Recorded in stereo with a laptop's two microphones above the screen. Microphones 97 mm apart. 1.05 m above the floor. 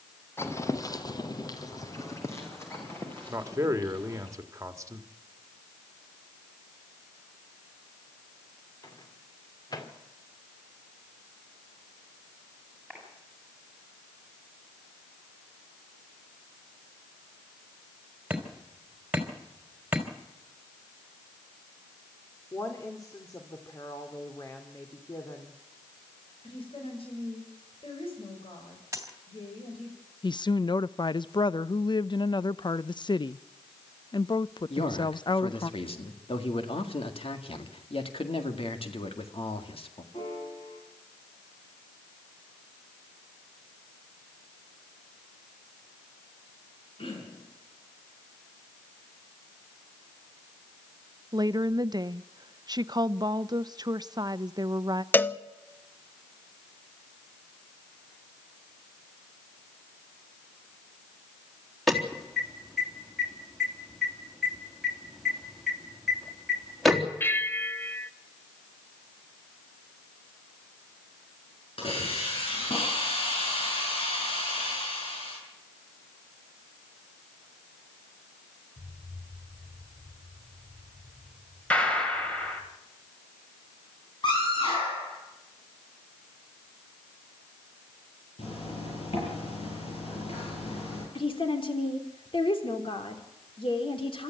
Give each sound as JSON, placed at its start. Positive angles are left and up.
{"t": 0.4, "sound": "footsteps", "side_deg": 25, "distance_m": 1.7}
{"t": 3.3, "sound": "a man speaking", "side_deg": -30, "distance_m": 1.9}
{"t": 8.8, "sound": "a microwave", "side_deg": 40, "distance_m": 2.5}
{"t": 12.9, "sound": "a clap", "side_deg": 10, "distance_m": 7.5}
{"t": 18.3, "sound": "hammering", "side_deg": -15, "distance_m": 3.5}
{"t": 22.5, "sound": "a woman speaking", "side_deg": 35, "distance_m": 2.5}
{"t": 26.4, "sound": "a woman speaking", "side_deg": 70, "distance_m": 5.5}
{"t": 28.9, "sound": "a dropped coin", "side_deg": -30, "distance_m": 2.5}
{"t": 30.2, "sound": "a woman speaking", "side_deg": 50, "distance_m": 0.5}
{"t": 34.7, "sound": "a man speaking", "side_deg": 70, "distance_m": 1.9}
{"t": 40.1, "sound": "a piano", "side_deg": 80, "distance_m": 8.5}
{"t": 47.0, "sound": "throat clearing", "side_deg": 70, "distance_m": 7.5}
{"t": 51.3, "sound": "a woman speaking", "side_deg": -45, "distance_m": 0.7}
{"t": 55.1, "sound": "a cowbell", "side_deg": 20, "distance_m": 0.7}
{"t": 61.9, "sound": "an alarm", "side_deg": 0, "distance_m": 4.0}
{"t": 67.2, "sound": "a bell", "side_deg": 20, "distance_m": 0.7}
{"t": 71.8, "sound": "a hiss", "side_deg": 75, "distance_m": 9.0}
{"t": 78.8, "sound": "an explosion", "side_deg": 80, "distance_m": 4.0}
{"t": 81.7, "sound": "a gunshot", "side_deg": 15, "distance_m": 2.5}
{"t": 84.2, "sound": "a scream", "side_deg": 50, "distance_m": 8.0}
{"t": 88.4, "sound": "a zipper", "side_deg": 80, "distance_m": 8.0}
{"t": 91.2, "sound": "a woman speaking", "side_deg": 65, "distance_m": 3.5}